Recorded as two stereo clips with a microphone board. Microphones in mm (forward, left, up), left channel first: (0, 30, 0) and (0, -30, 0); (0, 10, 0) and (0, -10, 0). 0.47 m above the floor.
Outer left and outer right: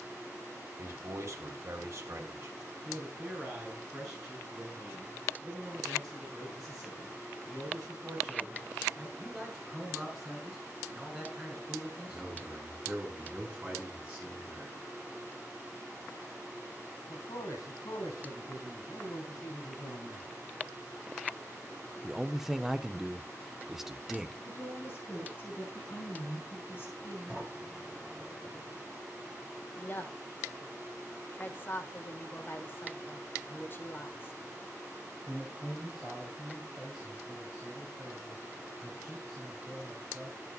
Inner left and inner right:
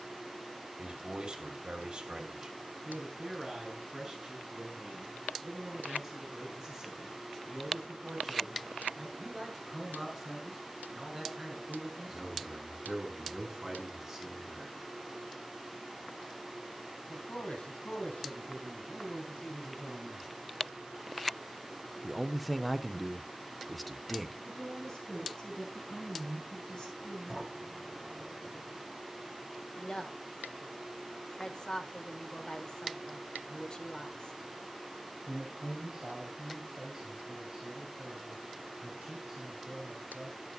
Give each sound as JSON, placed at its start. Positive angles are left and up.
{"t": 0.8, "sound": "a man speaking", "side_deg": -55, "distance_m": 2.5}
{"t": 2.9, "sound": "a man speaking", "side_deg": -10, "distance_m": 5.0}
{"t": 9.2, "sound": "a man speaking", "side_deg": -10, "distance_m": 5.5}
{"t": 12.1, "sound": "a man speaking", "side_deg": -20, "distance_m": 5.0}
{"t": 17.1, "sound": "a man speaking", "side_deg": 75, "distance_m": 3.5}
{"t": 22.0, "sound": "a man speaking", "side_deg": -5, "distance_m": 0.7}
{"t": 24.4, "sound": "a woman speaking", "side_deg": 35, "distance_m": 5.5}
{"t": 27.3, "sound": "a sliding door", "side_deg": -20, "distance_m": 7.5}
{"t": 29.8, "sound": "a woman speaking", "side_deg": 40, "distance_m": 1.6}
{"t": 35.3, "sound": "a man speaking", "side_deg": -10, "distance_m": 3.5}